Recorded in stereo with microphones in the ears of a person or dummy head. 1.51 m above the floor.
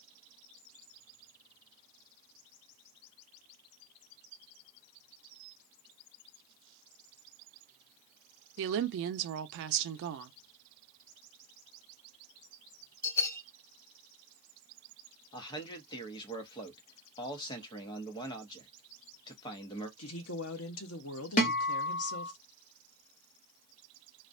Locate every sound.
8.6 s a woman speaking: 65° right (ahead or behind), 0.6 m
13.0 s a bell: 15° left (ahead or behind), 0.6 m
15.3 s a man speaking: 25° left (ahead or behind), 0.7 m
20.0 s a woman speaking: 70° left (ahead or behind), 0.6 m
21.4 s a guitar: 45° left (ahead or behind), 0.7 m